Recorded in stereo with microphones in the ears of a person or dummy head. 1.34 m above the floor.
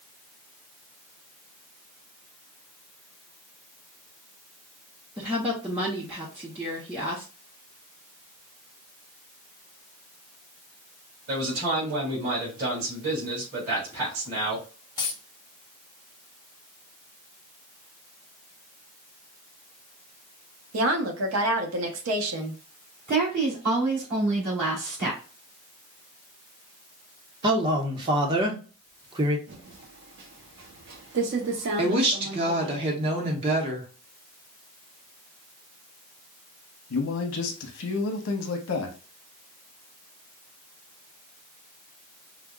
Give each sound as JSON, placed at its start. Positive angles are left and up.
{"t": 5.2, "sound": "a woman speaking", "side_deg": -10, "distance_m": 0.8}
{"t": 11.3, "sound": "a man speaking", "side_deg": -50, "distance_m": 2.5}
{"t": 15.0, "sound": "a dropped coin", "side_deg": 25, "distance_m": 1.6}
{"t": 20.7, "sound": "a woman speaking", "side_deg": -85, "distance_m": 1.0}
{"t": 23.1, "sound": "a woman speaking", "side_deg": -60, "distance_m": 2.0}
{"t": 27.4, "sound": "a man speaking", "side_deg": -30, "distance_m": 0.9}
{"t": 29.5, "sound": "typing on a keyboard", "side_deg": -60, "distance_m": 0.8}
{"t": 31.8, "sound": "a woman speaking", "side_deg": -30, "distance_m": 0.9}
{"t": 36.9, "sound": "a man speaking", "side_deg": 80, "distance_m": 0.9}